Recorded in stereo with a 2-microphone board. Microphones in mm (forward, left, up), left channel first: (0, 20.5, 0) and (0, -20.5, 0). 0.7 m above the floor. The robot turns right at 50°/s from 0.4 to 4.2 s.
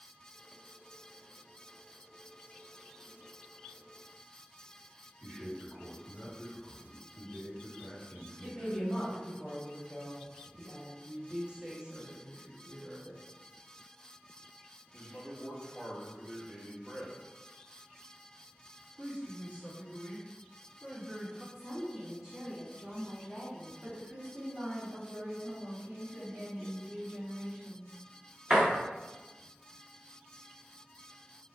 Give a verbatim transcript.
You shave the cord from that bit, two days of that. It may be a month before we go, and you did say surgery to your birthday. His mother worked hard for their daily bread. Please give me something to eat. I'm very hungry. Suddenly, the chariot drawn by dragons, but the priestly line of Yoritomo came to an end in three generations.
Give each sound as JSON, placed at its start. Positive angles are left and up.
{"t": 5.2, "sound": "a man speaking", "side_deg": -55, "distance_m": 1.9}
{"t": 8.4, "sound": "a woman speaking", "side_deg": 15, "distance_m": 0.8}
{"t": 11.0, "sound": "a woman speaking", "side_deg": -20, "distance_m": 0.6}
{"t": 14.9, "sound": "a man speaking", "side_deg": -35, "distance_m": 0.9}
{"t": 21.6, "sound": "a woman speaking", "side_deg": -10, "distance_m": 0.8}
{"t": 23.8, "sound": "a woman speaking", "side_deg": -35, "distance_m": 0.8}
{"t": 28.5, "sound": "a door slam", "side_deg": -15, "distance_m": 0.6}